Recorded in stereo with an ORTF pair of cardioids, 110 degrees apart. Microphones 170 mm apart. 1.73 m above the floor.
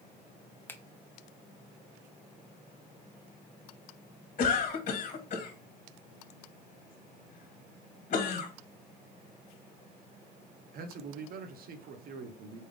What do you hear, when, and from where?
0.7 s a finger snap: 10° left, 0.8 m
4.4 s a cough: 50° left, 1.9 m
10.7 s a man speaking: 60° right, 1.0 m